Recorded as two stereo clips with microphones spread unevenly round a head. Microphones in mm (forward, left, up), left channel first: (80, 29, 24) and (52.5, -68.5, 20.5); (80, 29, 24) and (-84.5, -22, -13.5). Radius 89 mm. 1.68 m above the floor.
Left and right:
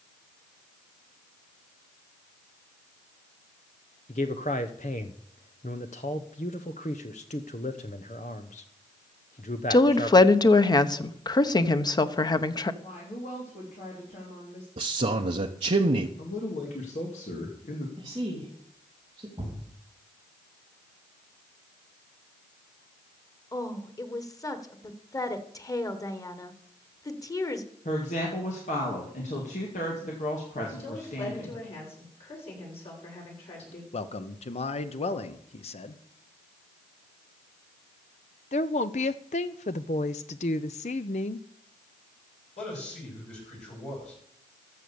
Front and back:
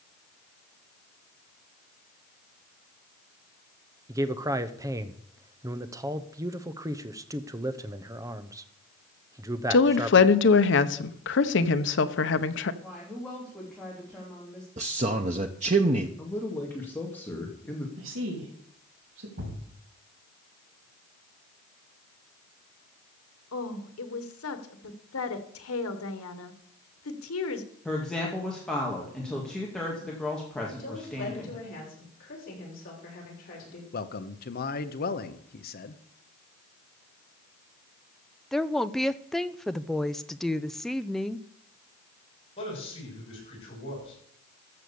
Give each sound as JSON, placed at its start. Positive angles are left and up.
{"t": 4.1, "sound": "a man speaking", "azimuth_deg": 125, "distance_m": 0.8}
{"t": 9.7, "sound": "a woman speaking", "azimuth_deg": 25, "distance_m": 0.9}
{"t": 12.8, "sound": "a woman speaking", "azimuth_deg": 105, "distance_m": 3.5}
{"t": 14.8, "sound": "a man speaking", "azimuth_deg": -105, "distance_m": 0.8}
{"t": 16.2, "sound": "a man speaking", "azimuth_deg": 95, "distance_m": 2.0}
{"t": 18.0, "sound": "a woman speaking", "azimuth_deg": -170, "distance_m": 3.5}
{"t": 19.4, "sound": "a thud", "azimuth_deg": -175, "distance_m": 4.5}
{"t": 23.5, "sound": "a woman speaking", "azimuth_deg": 20, "distance_m": 1.6}
{"t": 27.9, "sound": "a woman speaking", "azimuth_deg": 100, "distance_m": 1.9}
{"t": 30.8, "sound": "a woman speaking", "azimuth_deg": 60, "distance_m": 7.0}
{"t": 33.9, "sound": "a man speaking", "azimuth_deg": 55, "distance_m": 1.0}
{"t": 38.5, "sound": "a woman speaking", "azimuth_deg": 100, "distance_m": 0.6}
{"t": 42.6, "sound": "a man speaking", "azimuth_deg": 75, "distance_m": 8.5}